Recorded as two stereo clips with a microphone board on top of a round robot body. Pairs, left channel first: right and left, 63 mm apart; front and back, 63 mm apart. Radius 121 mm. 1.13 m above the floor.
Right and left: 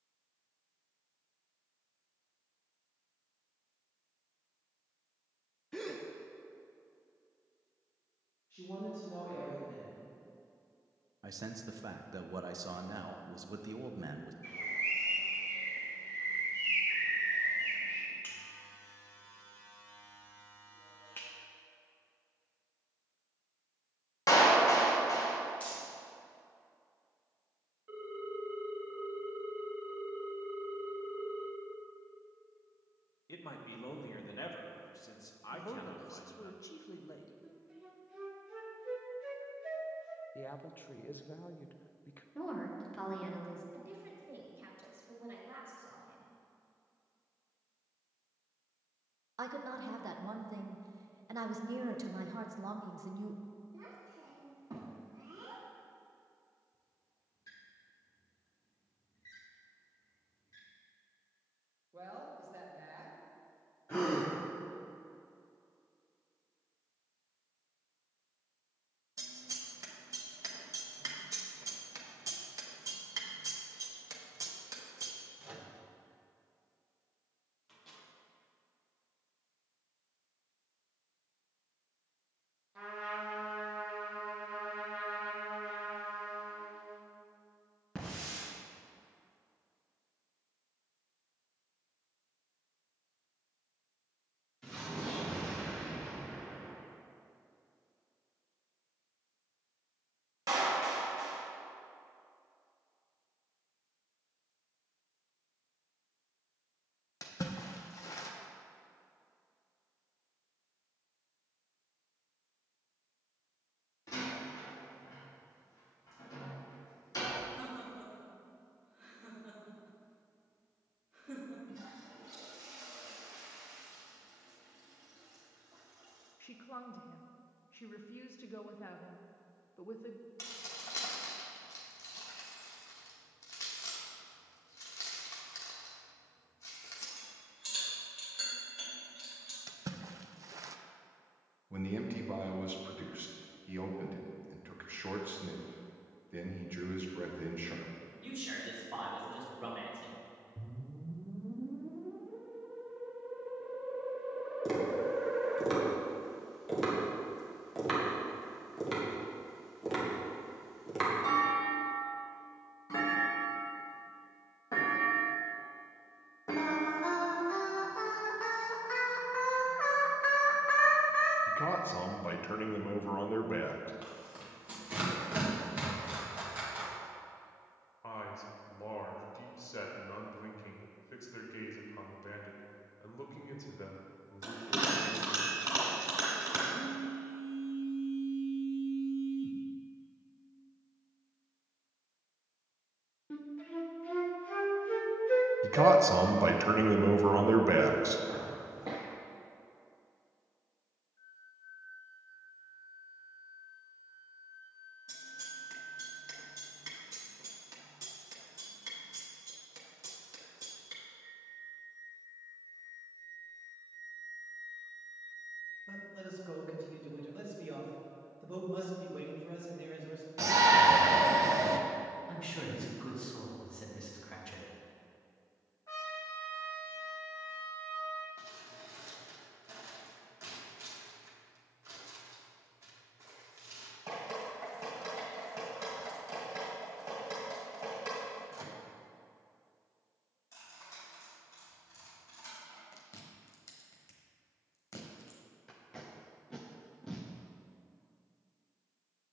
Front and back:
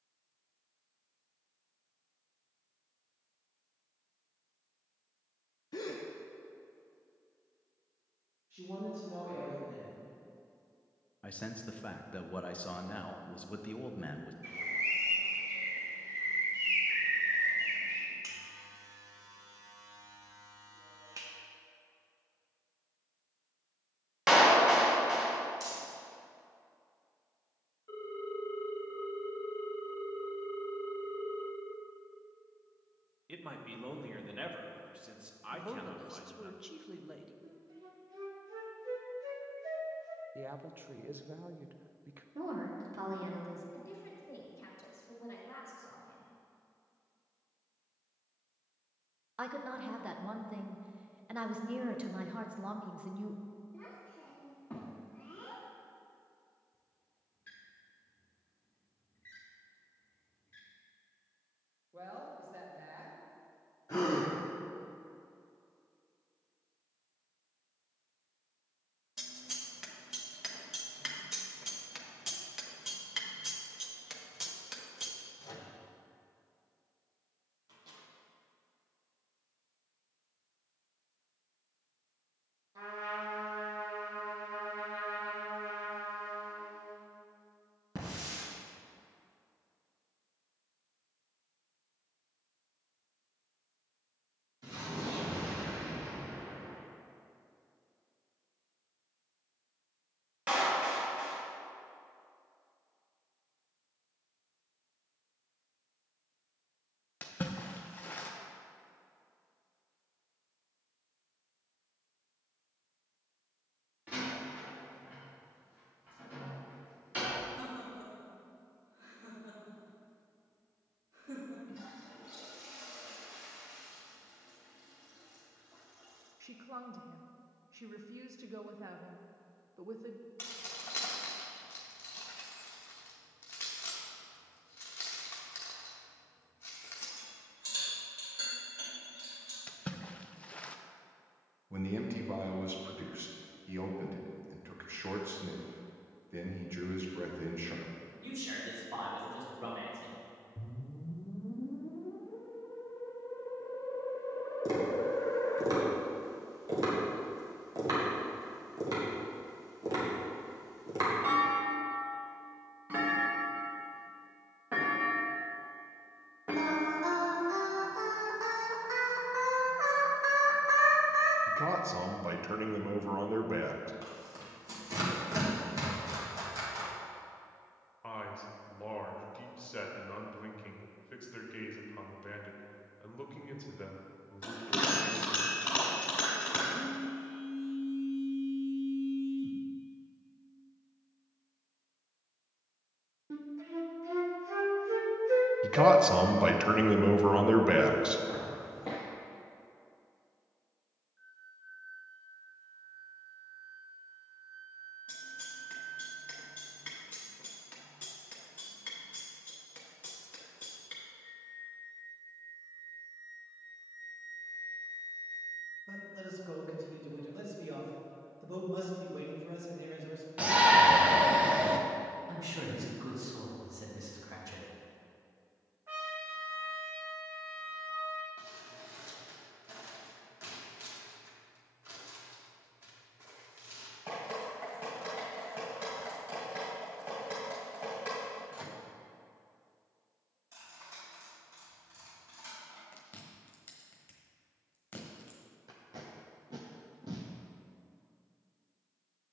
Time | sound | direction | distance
5.7 | a gasp | 10° right | 0.5 m
8.5 | a woman speaking | 135° right | 2 m
11.2 | a man speaking | 70° left | 0.6 m
14.4 | a bird | 135° right | 2 m
18.2 | a buzzer | 145° right | 0.8 m
24.3 | a clap | 100° right | 1.2 m
25.6 | crumpling | 160° right | 2 m
27.9 | a ringtone | 30° left | 1.2 m
33.3 | a man speaking | 110° right | 0.9 m
35.5 | a woman speaking | 100° right | 0.7 m
37.4 | a flute | 165° left | 0.6 m
40.4 | a woman speaking | 135° right | 0.6 m
42.4 | a woman speaking | 170° right | 1.4 m
43.7 | a woman speaking | 50° left | 1.5 m
49.4 | a woman speaking | 110° left | 0.6 m
53.7 | a child speaking | 65° left | 1.1 m
56.7 | a squeak | 65° right | 1.0 m
61.9 | a woman speaking | 130° left | 1.4 m
63.9 | a gasp | 40° right | 0.7 m
69.2 | scissors | 100° left | 1.1 m
75.4 | a microwave | 25° left | 0.8 m
77.7 | a microwave | straight behind | 1.7 m
82.8 | a trumpet | 160° left | 2 m
88.0 | a hiss | 170° right | 2.5 m
94.6 | an explosion | 175° right | 2.5 m
100.5 | a clap | 115° left | 1.2 m
107.2 | a splash | 60° right | 0.6 m
114.1 | a door slam | 115° right | 2.5 m
117.6 | laughter | 160° left | 3 m
121.7 | a toilet flushing | 115° left | 1.1 m
126.4 | a woman speaking | 145° right | 0.5 m
130.4 | keys jangling | 55° right | 0.8 m
137.2 | a rattle | 170° left | 3 m
139.7 | a splash | 70° left | 0.5 m
141.7 | a man speaking | 140° left | 1.2 m
148.2 | a man speaking | 150° left | 2.5 m
150.6 | a whoosh | 15° left | 0.8 m
154.7 | tapping | straight behind | 1.9 m
161.2 | a clunk | 120° right | 1.9 m
166.6 | singing | 160° right | 1.1 m
171.5 | a man speaking | 145° right | 0.8 m
174.0 | tearing paper | 155° left | 1.6 m
178.0 | a man speaking | 70° right | 1.3 m
184.4 | a bell | 65° left | 1.6 m
186.7 | a phone buzzing | 80° right | 1.6 m
193.3 | a flute | 155° right | 1.1 m
195.6 | a man speaking | 105° left | 0.8 m
198.3 | footsteps | 110° left | 1.4 m
201.2 | a flute | 95° right | 1.2 m
205.1 | scissors | 65° left | 1.0 m
211.2 | a flute | 70° left | 1.0 m
215.9 | a man speaking | 145° left | 1.7 m
220.4 | a shout | 115° left | 1.0 m
222.3 | a man speaking | 165° right | 2 m
225.9 | a trumpet | 125° right | 1.9 m
228.4 | crumpling | 130° left | 1.7 m
234.1 | dripping | 125° left | 2 m
238.5 | a microwave | 115° left | 1.1 m
240.5 | cutlery clinking | 135° right | 3 m
242.9 | chewing | 60° right | 1.2 m
245.7 | tape being pulled | 170° right | 0.5 m